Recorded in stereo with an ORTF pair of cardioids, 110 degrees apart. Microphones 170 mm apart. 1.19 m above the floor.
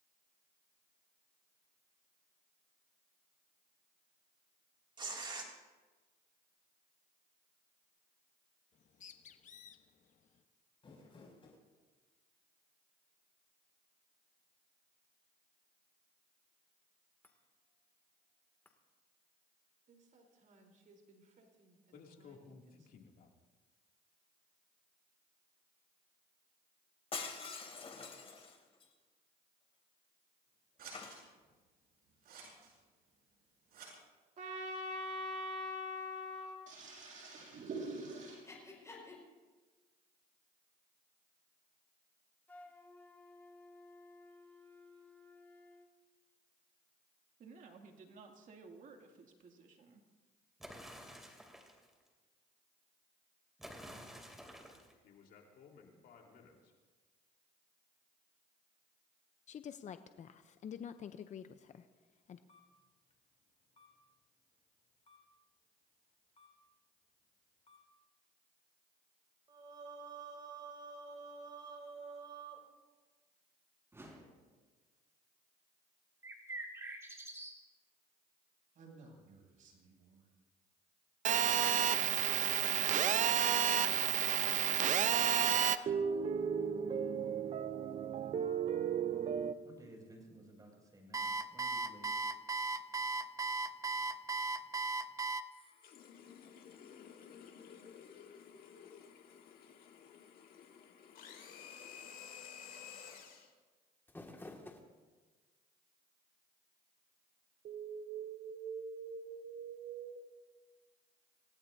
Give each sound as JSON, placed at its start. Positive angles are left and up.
{"t": 5.0, "sound": "tearing paper", "azimuth_deg": -30, "distance_m": 2.5}
{"t": 8.7, "sound": "a bird", "azimuth_deg": 45, "distance_m": 1.1}
{"t": 10.8, "sound": "crumpling", "azimuth_deg": 30, "distance_m": 7.0}
{"t": 17.2, "sound": "a chime", "azimuth_deg": 10, "distance_m": 2.5}
{"t": 19.9, "sound": "a woman speaking", "azimuth_deg": -50, "distance_m": 4.0}
{"t": 21.9, "sound": "a man speaking", "azimuth_deg": 60, "distance_m": 2.5}
{"t": 27.1, "sound": "breaking glass", "azimuth_deg": 35, "distance_m": 3.0}
{"t": 30.8, "sound": "scissors", "azimuth_deg": -65, "distance_m": 8.5}
{"t": 34.4, "sound": "a trumpet", "azimuth_deg": -50, "distance_m": 3.0}
{"t": 36.7, "sound": "a toilet flushing", "azimuth_deg": -50, "distance_m": 8.0}
{"t": 38.5, "sound": "breathing", "azimuth_deg": 15, "distance_m": 6.0}
{"t": 42.5, "sound": "a flute", "azimuth_deg": 10, "distance_m": 1.5}
{"t": 47.4, "sound": "a woman speaking", "azimuth_deg": -50, "distance_m": 2.5}
{"t": 50.6, "sound": "an explosion", "azimuth_deg": 0, "distance_m": 3.0}
{"t": 55.0, "sound": "a man speaking", "azimuth_deg": 70, "distance_m": 4.0}
{"t": 59.5, "sound": "a woman speaking", "azimuth_deg": 45, "distance_m": 0.7}
{"t": 62.5, "sound": "a camera shutter", "azimuth_deg": 40, "distance_m": 2.5}
{"t": 69.5, "sound": "singing", "azimuth_deg": -25, "distance_m": 2.5}
{"t": 73.9, "sound": "a whoosh", "azimuth_deg": -15, "distance_m": 5.0}
{"t": 76.2, "sound": "a bird", "azimuth_deg": -15, "distance_m": 2.5}
{"t": 78.8, "sound": "a man speaking", "azimuth_deg": -50, "distance_m": 8.0}
{"t": 81.2, "sound": "a phone buzzing", "azimuth_deg": -45, "distance_m": 0.7}
{"t": 85.9, "sound": "a piano", "azimuth_deg": -40, "distance_m": 0.7}
{"t": 89.6, "sound": "a man speaking", "azimuth_deg": -20, "distance_m": 6.5}
{"t": 91.1, "sound": "an alarm clock", "azimuth_deg": -20, "distance_m": 0.7}
{"t": 95.5, "sound": "a running tap", "azimuth_deg": 60, "distance_m": 1.6}
{"t": 101.2, "sound": "a blender", "azimuth_deg": 60, "distance_m": 3.0}
{"t": 104.1, "sound": "crumpling", "azimuth_deg": 10, "distance_m": 2.0}
{"t": 107.7, "sound": "an alarm", "azimuth_deg": -65, "distance_m": 4.5}